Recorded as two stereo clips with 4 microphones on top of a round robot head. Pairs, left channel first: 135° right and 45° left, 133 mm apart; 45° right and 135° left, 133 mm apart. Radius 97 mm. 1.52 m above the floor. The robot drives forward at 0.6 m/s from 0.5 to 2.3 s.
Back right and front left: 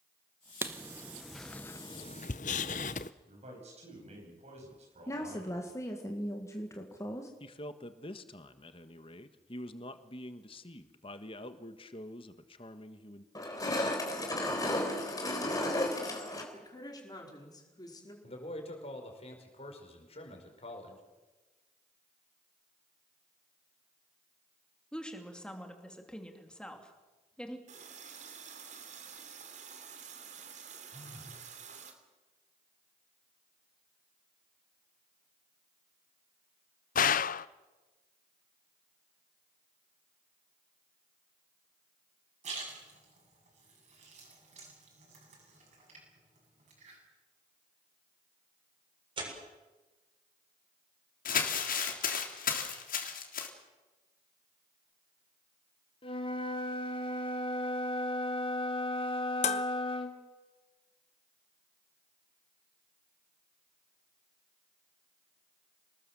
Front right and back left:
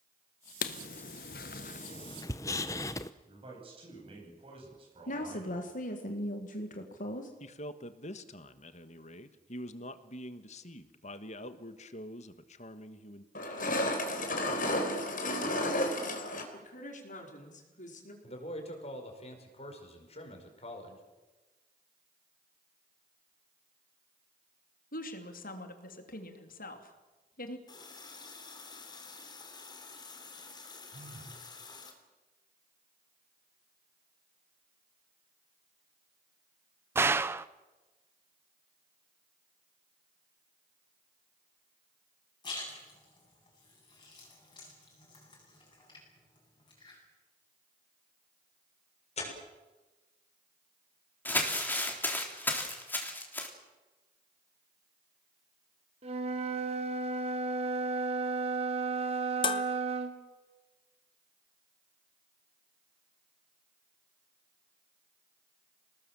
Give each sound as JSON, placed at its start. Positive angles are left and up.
{"t": 0.6, "sound": "writing", "azimuth_deg": -25, "distance_m": 1.0}
{"t": 3.3, "sound": "a man speaking", "azimuth_deg": 85, "distance_m": 9.5}
{"t": 5.1, "sound": "a woman speaking", "azimuth_deg": -65, "distance_m": 2.0}
{"t": 7.4, "sound": "a man speaking", "azimuth_deg": -85, "distance_m": 1.4}
{"t": 13.3, "sound": "crushing", "azimuth_deg": -70, "distance_m": 4.0}
{"t": 16.5, "sound": "a woman speaking", "azimuth_deg": -70, "distance_m": 5.0}
{"t": 18.2, "sound": "a man speaking", "azimuth_deg": -90, "distance_m": 5.5}
{"t": 24.9, "sound": "a woman speaking", "azimuth_deg": -50, "distance_m": 3.0}
{"t": 27.7, "sound": "a running tap", "azimuth_deg": 15, "distance_m": 3.0}
{"t": 30.9, "sound": "a phone buzzing", "azimuth_deg": 165, "distance_m": 6.5}
{"t": 37.0, "sound": "a gunshot", "azimuth_deg": -155, "distance_m": 0.6}
{"t": 42.4, "sound": "a splash", "azimuth_deg": 10, "distance_m": 9.0}
{"t": 49.2, "sound": "tearing paper", "azimuth_deg": -5, "distance_m": 7.0}
{"t": 51.2, "sound": "crumpling", "azimuth_deg": -125, "distance_m": 3.5}
{"t": 56.0, "sound": "a flute", "azimuth_deg": 175, "distance_m": 2.5}
{"t": 59.4, "sound": "dishes clattering", "azimuth_deg": -95, "distance_m": 0.8}